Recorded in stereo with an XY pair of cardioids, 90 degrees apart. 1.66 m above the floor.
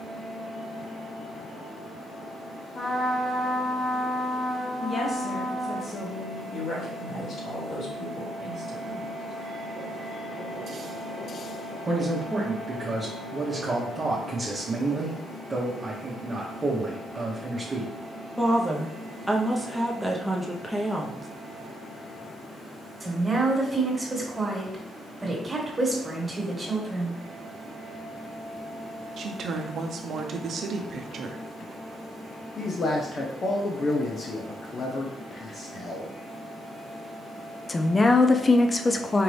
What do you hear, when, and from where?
2.7 s a trumpet: 45° left, 2 m
4.8 s a woman speaking: 40° left, 0.9 m
6.5 s a woman speaking: 60° left, 2.5 m
11.8 s a man speaking: 35° right, 0.9 m
18.4 s a woman speaking: straight ahead, 0.9 m
23.0 s a woman speaking: 20° right, 1.6 m
29.2 s a woman speaking: 65° right, 0.7 m
32.6 s a man speaking: 50° left, 0.7 m
37.7 s a woman speaking: 25° left, 0.5 m